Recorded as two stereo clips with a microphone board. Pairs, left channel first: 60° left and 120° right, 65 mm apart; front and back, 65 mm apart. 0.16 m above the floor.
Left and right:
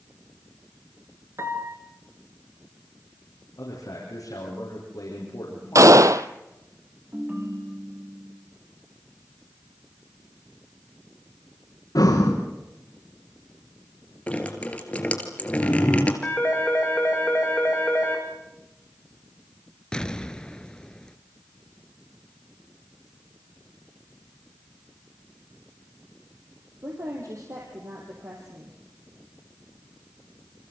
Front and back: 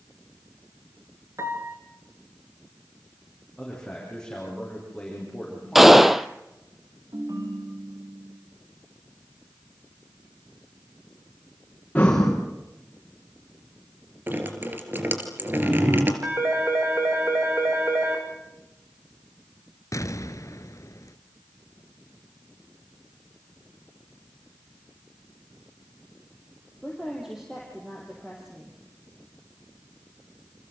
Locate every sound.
1.4 s a piano: 150° right, 2.5 m
3.6 s a man speaking: 80° left, 8 m
5.8 s a gunshot: 95° right, 0.8 m
7.1 s a ringtone: 175° left, 6.5 m
11.9 s breathing: 70° left, 7.5 m
14.3 s dripping: 125° left, 3 m
16.2 s a phone ringing: 130° left, 6 m
19.9 s an explosion: 15° right, 1.2 m
26.8 s a woman speaking: 95° right, 5.5 m